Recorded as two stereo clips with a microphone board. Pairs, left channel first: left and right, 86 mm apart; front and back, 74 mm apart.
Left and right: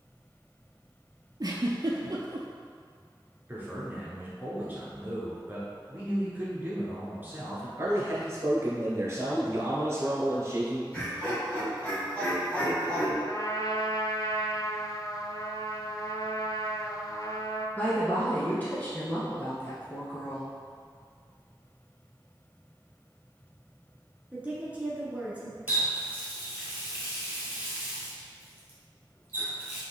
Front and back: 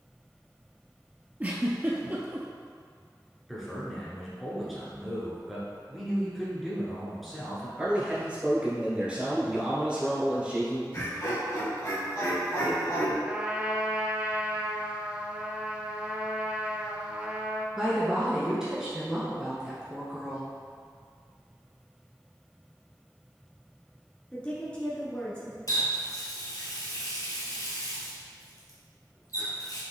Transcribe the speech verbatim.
Your Ferdinand was always on the move, but we knew he couldn't do it all himself. Hardly had he spoken when there sounded the ominous rumble and shaking. By the by, you touched him up about that poor girl. The dignity of the words.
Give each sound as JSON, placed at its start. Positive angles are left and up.
{"t": 1.4, "sound": "a giggle", "azimuth_deg": -115, "distance_m": 0.8}
{"t": 3.5, "sound": "a man speaking", "azimuth_deg": -90, "distance_m": 1.4}
{"t": 7.8, "sound": "a man speaking", "azimuth_deg": -115, "distance_m": 1.6}
{"t": 10.9, "sound": "laughter", "azimuth_deg": 25, "distance_m": 2.0}
{"t": 13.3, "sound": "a trumpet", "azimuth_deg": 110, "distance_m": 0.5}
{"t": 17.8, "sound": "a woman speaking", "azimuth_deg": 110, "distance_m": 1.1}
{"t": 24.3, "sound": "a woman speaking", "azimuth_deg": -50, "distance_m": 1.1}
{"t": 25.7, "sound": "a running tap", "azimuth_deg": -20, "distance_m": 1.8}